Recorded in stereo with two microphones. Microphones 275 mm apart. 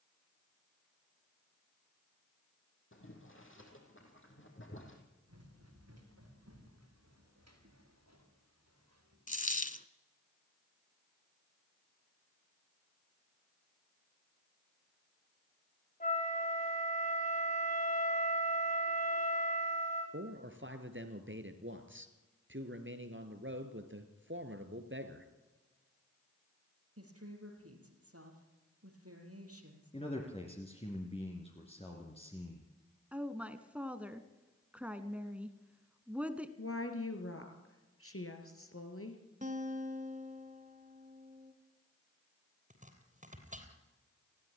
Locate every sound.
2.9 s boiling: 50° left (ahead or behind), 4 m
5.3 s running footsteps: 70° right (ahead or behind), 7 m; by 9.2 s 85° right, 7 m
9.3 s a dropped coin: 30° left (ahead or behind), 0.8 m
16.0 s a flute: 30° left (ahead or behind), 6.5 m
20.1 s a man speaking: 50° right (ahead or behind), 2 m
27.0 s a woman speaking: 65° right (ahead or behind), 4.5 m
29.9 s a man speaking: 25° left (ahead or behind), 2.5 m
33.1 s a woman speaking: 5° right (ahead or behind), 1.2 m
36.6 s a woman speaking: 60° left (ahead or behind), 3 m
39.4 s a guitar: 30° right (ahead or behind), 2 m
42.7 s chopping: 30° right (ahead or behind), 3 m